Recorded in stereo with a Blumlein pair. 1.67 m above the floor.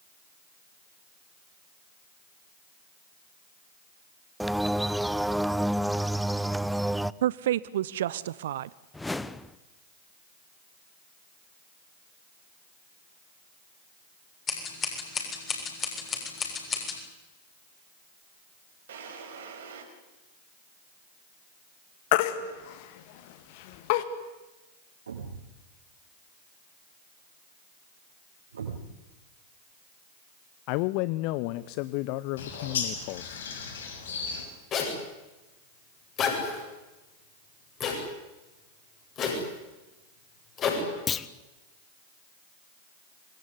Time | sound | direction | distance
4.4 | a bird | straight ahead | 0.6 m
7.2 | a woman speaking | 60° right | 0.6 m
8.9 | a whoosh | 5° left | 0.9 m
14.5 | scissors | 25° left | 7.5 m
18.9 | a drawer | 60° right | 5.5 m
22.1 | a baby crying | 50° left | 1.9 m
25.1 | a thud | 70° right | 7.5 m
30.7 | a man speaking | 45° left | 0.8 m
32.4 | a bird | 65° left | 6.5 m
34.7 | a zipper | 30° left | 8.5 m
41.1 | a clunk | 20° left | 1.1 m